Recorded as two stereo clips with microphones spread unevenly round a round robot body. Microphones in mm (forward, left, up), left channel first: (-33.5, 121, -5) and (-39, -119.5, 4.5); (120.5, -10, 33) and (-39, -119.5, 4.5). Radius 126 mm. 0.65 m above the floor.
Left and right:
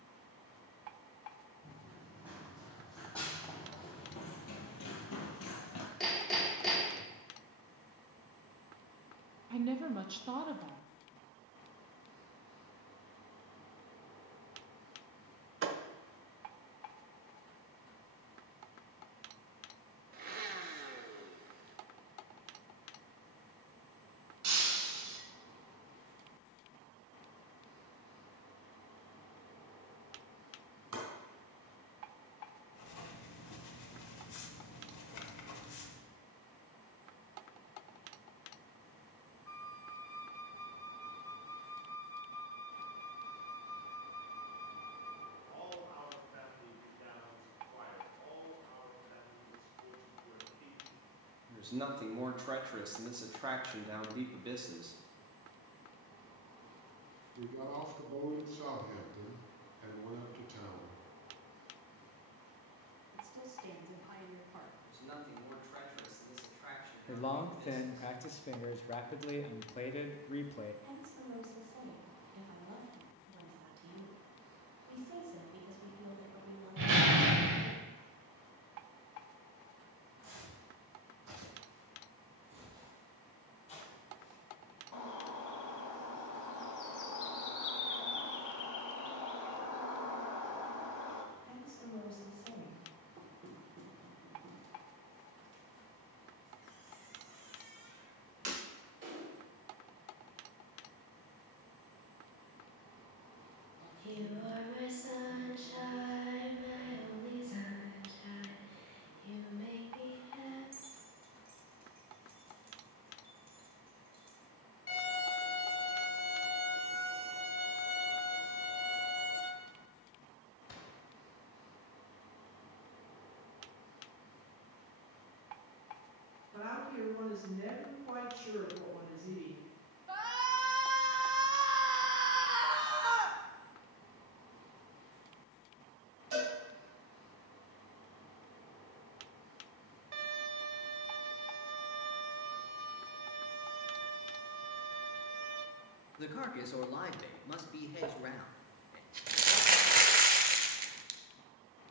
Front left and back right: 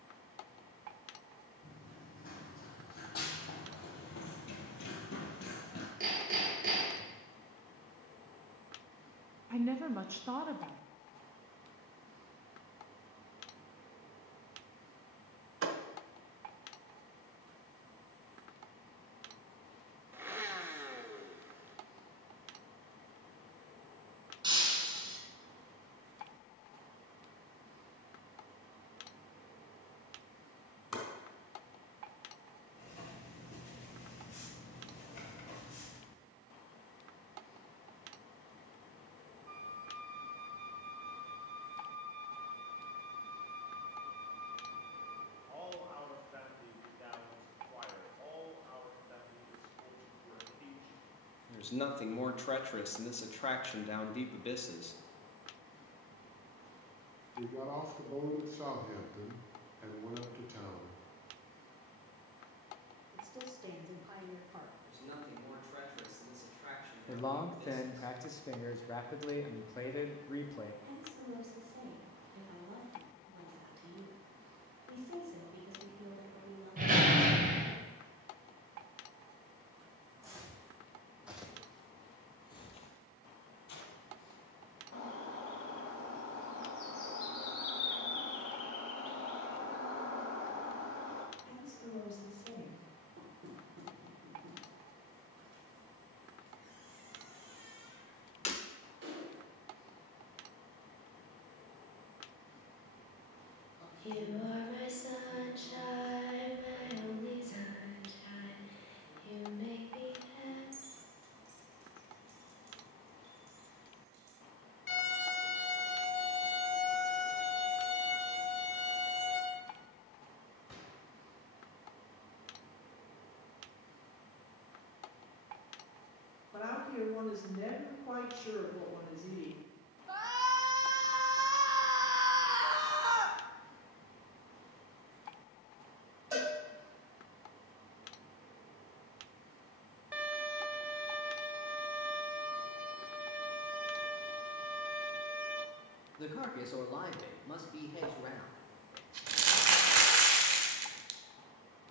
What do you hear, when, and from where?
1.6 s running footsteps: 10° right, 2.5 m; by 5.9 s 80° left, 1.3 m
6.0 s hammering: 175° left, 1.6 m
9.5 s a woman speaking: 130° right, 0.5 m
15.6 s a thud: 130° right, 0.7 m
20.1 s a blender: 90° right, 0.7 m
24.4 s breaking glass: 75° right, 1.9 m
30.9 s chopping: 55° right, 4 m
32.7 s writing: 100° left, 1.1 m
39.5 s a flute: 165° left, 0.6 m
45.5 s a man speaking: 65° right, 3 m
51.5 s a man speaking: 20° right, 0.9 m
57.4 s a man speaking: 75° right, 1.4 m
63.1 s a woman speaking: 80° right, 1.5 m
64.8 s a man speaking: 100° right, 2.5 m
67.1 s a man speaking: 105° left, 0.6 m
70.8 s a woman speaking: 120° right, 2.5 m
76.8 s a door slam: 100° right, 2 m
80.2 s footsteps: 70° right, 3 m; by 84.4 s 45° left, 1.7 m
84.9 s a bird: 65° left, 1.1 m
91.5 s a woman speaking: 5° left, 3 m
93.2 s knocking: 135° right, 2 m
98.5 s breaking glass: 25° right, 1.3 m
103.8 s singing: 25° right, 2.5 m
110.7 s keys jangling: 150° right, 1.7 m
114.9 s a violin: 15° left, 3.5 m
120.7 s a gunshot: 125° left, 2 m
126.5 s a woman speaking: 40° right, 2 m
130.1 s a shout: 145° right, 0.9 m
136.3 s a cowbell: 70° right, 3.5 m
140.1 s a violin: 65° right, 0.7 m
146.2 s a man speaking: 105° left, 0.7 m
148.0 s crumpling: 145° right, 0.7 m